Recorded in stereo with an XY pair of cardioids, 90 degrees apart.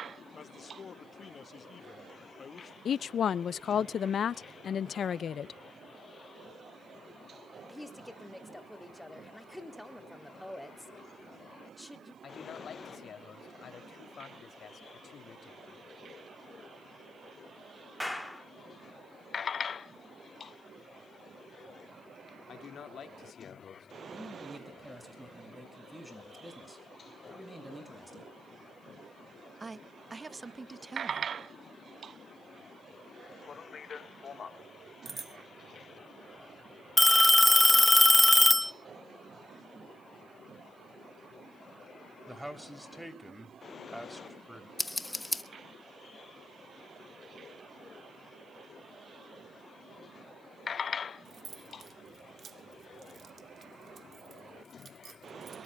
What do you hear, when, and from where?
0.3 s a man speaking: 50° left, 2 m
2.9 s a woman speaking: 60° left, 0.6 m
7.7 s a woman speaking: 5° left, 3 m
12.2 s a man speaking: 60° left, 3 m
18.0 s a clap: 10° left, 3 m
22.5 s a man speaking: 65° left, 2.5 m
24.1 s a man speaking: 5° right, 7 m
29.6 s a woman speaking: 25° right, 0.7 m
33.2 s a man speaking: 55° left, 1.6 m
35.0 s a bicycle bell: 35° right, 3 m
37.0 s a phone ringing: 15° left, 0.6 m
42.3 s a man speaking: straight ahead, 3.5 m
44.8 s scissors: 15° left, 1.2 m
51.2 s keys jangling: 55° right, 1.1 m